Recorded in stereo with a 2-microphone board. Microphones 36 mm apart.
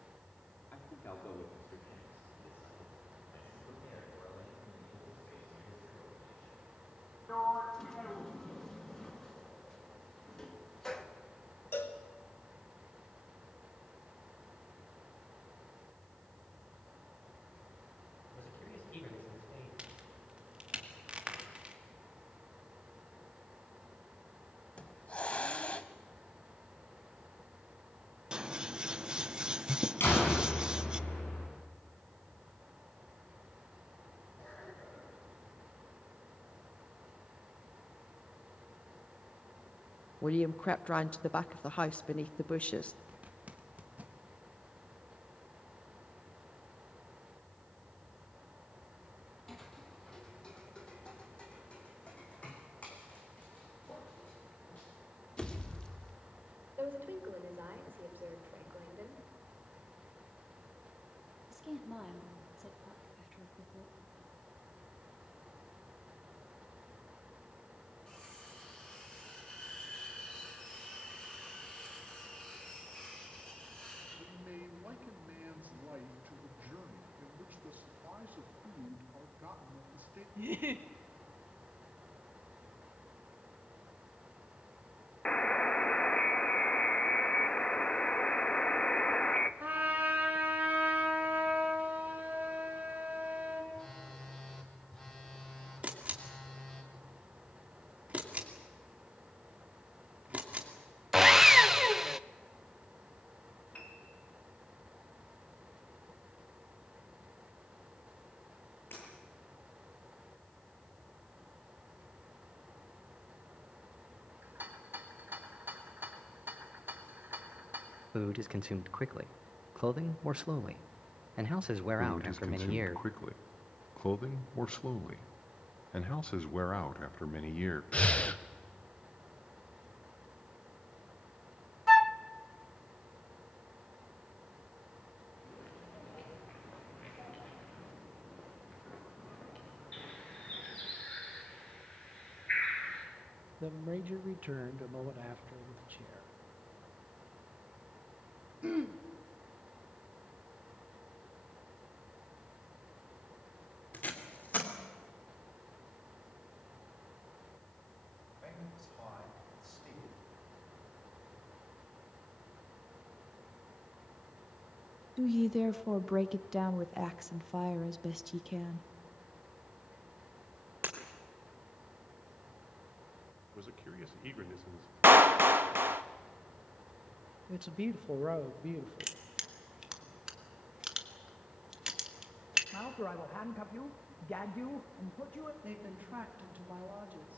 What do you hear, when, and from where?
0.7 s a man speaking: 50° left (ahead or behind), 2.5 m; by 6.6 s 65° left (ahead or behind), 8 m
7.3 s a sliding door: 15° left (ahead or behind), 1.9 m
11.7 s a cowbell: 85° left, 2 m
18.3 s a man speaking: 50° left (ahead or behind), 5.5 m
19.8 s a crack: 30° right (ahead or behind), 2.5 m
24.8 s a hiss: 35° left (ahead or behind), 1.2 m
28.3 s scissors: 20° right (ahead or behind), 0.6 m
30.0 s a door slam: 85° left, 8.5 m
34.4 s a cough: 45° left (ahead or behind), 6.5 m
40.2 s a woman speaking: 35° left (ahead or behind), 0.7 m
43.1 s a zipper: 45° right (ahead or behind), 1.5 m
49.5 s footsteps: 5° left (ahead or behind), 2 m; by 54.9 s 45° left (ahead or behind), 6.5 m
55.4 s a pop: 25° left (ahead or behind), 2 m
56.8 s a woman speaking: 65° right (ahead or behind), 3.5 m
61.5 s a woman speaking: 10° right (ahead or behind), 3 m
68.1 s cutlery clinking: 30° left (ahead or behind), 7.5 m
74.2 s a man speaking: 50° right (ahead or behind), 3 m
80.4 s a giggle: 75° right (ahead or behind), 1.0 m
85.2 s a buzzer: 30° left (ahead or behind), 0.8 m
89.6 s a trumpet: 50° right (ahead or behind), 4.5 m
93.7 s a phone buzzing: 20° left (ahead or behind), 3.5 m
95.8 s a camera shutter: 40° right (ahead or behind), 2.5 m
101.1 s sawing: 10° right (ahead or behind), 0.6 m
103.7 s a piano: 35° left (ahead or behind), 3.5 m
108.9 s breaking glass: 65° left (ahead or behind), 10 m
114.4 s a rattle: 65° right (ahead or behind), 2.5 m
118.1 s a man speaking: 30° right (ahead or behind), 0.7 m
122.0 s a man speaking: 30° left (ahead or behind), 0.8 m
127.9 s breathing: 35° left (ahead or behind), 0.7 m
131.9 s a flute: centre (ahead or behind), 0.6 m
135.4 s footsteps: 50° left (ahead or behind), 5.5 m; by 140.9 s 20° left (ahead or behind), 7.5 m
139.9 s a bird: 35° left (ahead or behind), 5.5 m
143.6 s a man speaking: 50° right (ahead or behind), 1.0 m
148.6 s throat clearing: 35° right (ahead or behind), 1.4 m
153.9 s tape being pulled: 50° left (ahead or behind), 2.5 m
158.3 s a man speaking: 15° left (ahead or behind), 7.5 m
165.2 s a woman speaking: 5° right (ahead or behind), 0.7 m
170.8 s breaking glass: 70° right (ahead or behind), 3 m
173.5 s a man speaking: 30° right (ahead or behind), 1.6 m
175.0 s a clap: 80° right, 0.9 m
177.5 s a man speaking: 25° right (ahead or behind), 0.9 m
179.0 s crushing: 20° right (ahead or behind), 1.5 m
182.7 s a woman speaking: 50° left (ahead or behind), 1.4 m
185.6 s a woman speaking: 50° right (ahead or behind), 3 m